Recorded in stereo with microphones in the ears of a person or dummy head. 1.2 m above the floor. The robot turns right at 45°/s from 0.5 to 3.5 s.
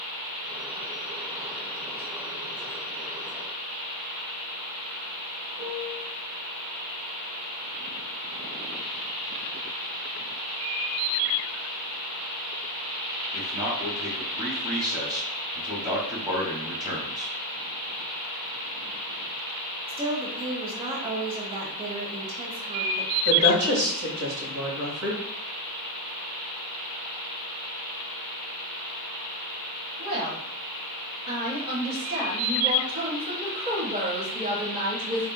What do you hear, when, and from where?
5.6 s a piano: 55° right (ahead or behind), 1.5 m
13.3 s a man speaking: 20° right (ahead or behind), 0.8 m
19.9 s a woman speaking: 25° right (ahead or behind), 0.6 m
23.2 s a woman speaking: 80° right, 1.4 m
30.0 s a woman speaking: 85° right, 1.7 m